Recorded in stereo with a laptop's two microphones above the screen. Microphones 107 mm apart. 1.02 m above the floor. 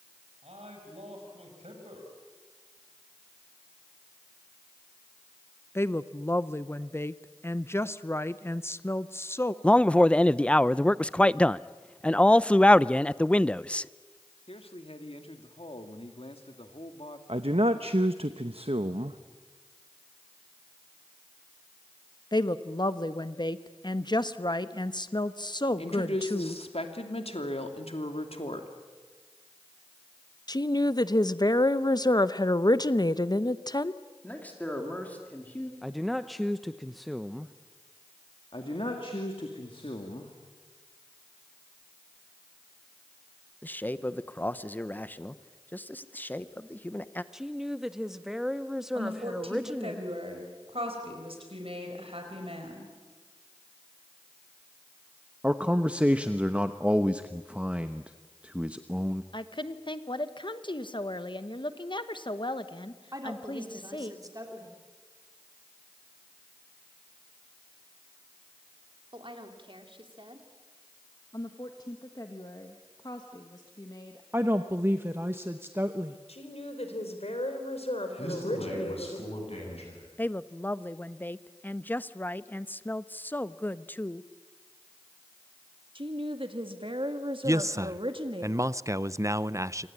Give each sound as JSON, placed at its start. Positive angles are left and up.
{"t": 0.4, "sound": "a man speaking", "side_deg": -80, "distance_m": 5.0}
{"t": 5.8, "sound": "a woman speaking", "side_deg": 25, "distance_m": 0.7}
{"t": 9.6, "sound": "a man speaking", "side_deg": 10, "distance_m": 0.5}
{"t": 14.5, "sound": "a man speaking", "side_deg": 70, "distance_m": 2.0}
{"t": 17.3, "sound": "a man speaking", "side_deg": -70, "distance_m": 0.8}
{"t": 22.3, "sound": "a woman speaking", "side_deg": 45, "distance_m": 0.9}
{"t": 25.8, "sound": "a woman speaking", "side_deg": 75, "distance_m": 2.5}
{"t": 30.5, "sound": "a woman speaking", "side_deg": 40, "distance_m": 0.7}
{"t": 34.2, "sound": "a man speaking", "side_deg": 15, "distance_m": 2.5}
{"t": 35.8, "sound": "a man speaking", "side_deg": 0, "distance_m": 0.8}
{"t": 38.5, "sound": "a man speaking", "side_deg": 60, "distance_m": 2.0}
{"t": 43.6, "sound": "a man speaking", "side_deg": 15, "distance_m": 0.9}
{"t": 47.3, "sound": "a woman speaking", "side_deg": -5, "distance_m": 1.4}
{"t": 48.9, "sound": "a woman speaking", "side_deg": -65, "distance_m": 4.5}
{"t": 55.4, "sound": "a man speaking", "side_deg": -15, "distance_m": 1.0}
{"t": 59.3, "sound": "a woman speaking", "side_deg": 50, "distance_m": 1.1}
{"t": 63.1, "sound": "a woman speaking", "side_deg": -35, "distance_m": 3.0}
{"t": 69.1, "sound": "a woman speaking", "side_deg": -55, "distance_m": 2.5}
{"t": 71.3, "sound": "a woman speaking", "side_deg": 40, "distance_m": 1.4}
{"t": 74.3, "sound": "a woman speaking", "side_deg": -25, "distance_m": 1.1}
{"t": 76.3, "sound": "a woman speaking", "side_deg": 85, "distance_m": 4.0}
{"t": 78.2, "sound": "a man speaking", "side_deg": 80, "distance_m": 9.5}
{"t": 80.2, "sound": "a woman speaking", "side_deg": 15, "distance_m": 0.8}
{"t": 86.0, "sound": "a woman speaking", "side_deg": -60, "distance_m": 1.9}
{"t": 87.4, "sound": "a man speaking", "side_deg": -30, "distance_m": 0.5}